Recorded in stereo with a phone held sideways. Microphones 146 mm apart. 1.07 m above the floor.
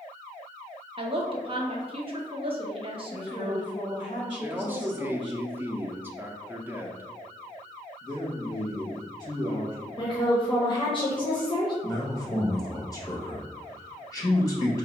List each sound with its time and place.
1.0 s a woman speaking: 40° right (ahead or behind), 1.0 m
3.1 s a woman speaking: 35° left (ahead or behind), 1.7 m
4.4 s a man speaking: 15° right (ahead or behind), 0.7 m
8.0 s a man speaking: 25° left (ahead or behind), 1.7 m
10.0 s a woman speaking: 35° left (ahead or behind), 0.8 m
11.8 s a man speaking: 25° left (ahead or behind), 1.3 m